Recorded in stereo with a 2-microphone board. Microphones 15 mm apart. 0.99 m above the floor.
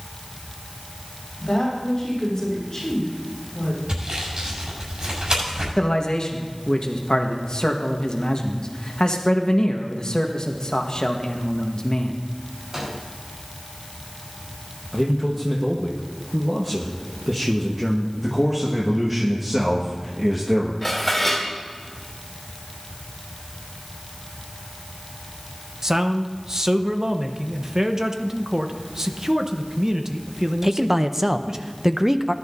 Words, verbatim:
That which he considered chief was civilization, which is part of the circle of his imaginings, has spread a veneer over the surface of the soft-shelled animal known as man. I even told Smith Oldwick, who loves her, that she was a German. The course of evolution itself is there. Sound, sober lawmaking and fair judgment in court secure to the community a feeling taken by itself. The Greek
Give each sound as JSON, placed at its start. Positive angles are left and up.
{"t": 1.4, "sound": "a woman speaking", "side_deg": 40, "distance_m": 6.5}
{"t": 3.9, "sound": "sawing", "side_deg": -65, "distance_m": 6.5}
{"t": 5.8, "sound": "a man speaking", "side_deg": 55, "distance_m": 1.2}
{"t": 12.7, "sound": "a microwave", "side_deg": -30, "distance_m": 6.0}
{"t": 14.9, "sound": "a man speaking", "side_deg": -10, "distance_m": 1.2}
{"t": 18.2, "sound": "a man speaking", "side_deg": -15, "distance_m": 1.5}
{"t": 20.8, "sound": "dishes clattering", "side_deg": 0, "distance_m": 1.9}
{"t": 25.8, "sound": "a man speaking", "side_deg": -30, "distance_m": 0.9}
{"t": 30.6, "sound": "a man speaking", "side_deg": -25, "distance_m": 0.6}